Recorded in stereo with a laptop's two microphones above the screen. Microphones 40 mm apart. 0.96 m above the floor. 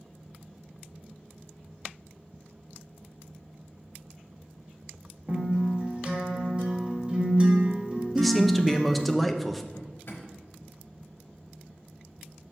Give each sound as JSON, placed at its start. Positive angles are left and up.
{"t": 5.3, "sound": "a guitar", "side_deg": -30, "distance_m": 1.2}
{"t": 8.2, "sound": "a man speaking", "side_deg": 0, "distance_m": 0.6}
{"t": 9.7, "sound": "a drawer", "side_deg": 60, "distance_m": 1.3}